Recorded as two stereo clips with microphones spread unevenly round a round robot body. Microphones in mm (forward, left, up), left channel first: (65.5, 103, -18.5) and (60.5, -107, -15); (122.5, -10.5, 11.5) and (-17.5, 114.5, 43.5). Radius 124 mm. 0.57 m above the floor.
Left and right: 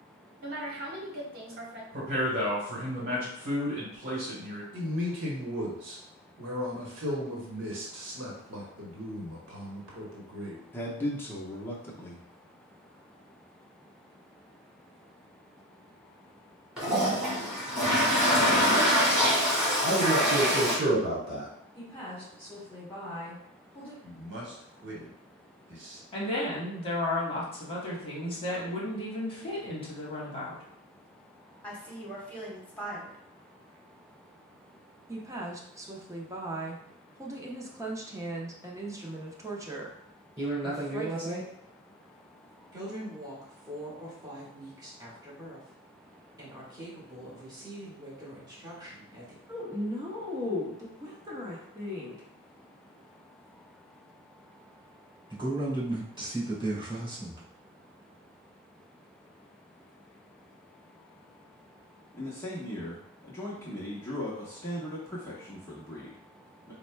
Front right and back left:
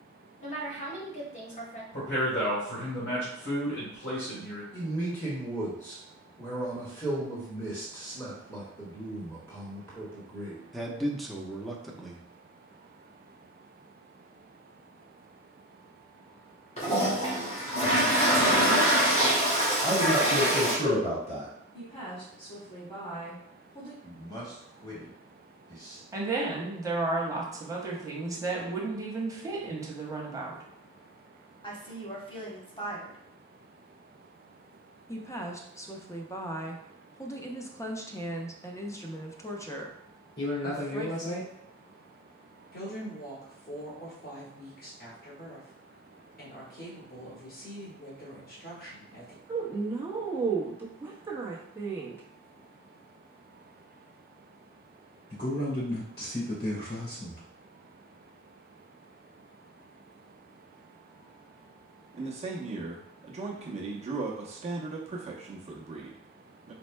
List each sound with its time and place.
0.4 s a woman speaking: 65° right, 1.5 m
1.9 s a man speaking: 50° right, 1.8 m
4.7 s a man speaking: 115° right, 1.0 m
10.7 s a man speaking: 25° left, 0.8 m
16.8 s a toilet flushing: 5° right, 2.5 m
19.8 s a man speaking: 75° right, 1.5 m
21.7 s a woman speaking: 10° left, 1.5 m
24.0 s a man speaking: 100° right, 1.2 m
26.1 s a woman speaking: 65° left, 1.3 m
31.6 s a woman speaking: 5° left, 1.5 m
35.1 s a woman speaking: 35° right, 0.6 m
40.4 s a man speaking: 30° right, 2 m
42.7 s a woman speaking: 20° right, 1.6 m
49.5 s a woman speaking: 135° right, 0.9 m
55.3 s a man speaking: 25° right, 2.5 m
62.1 s a man speaking: 145° left, 0.9 m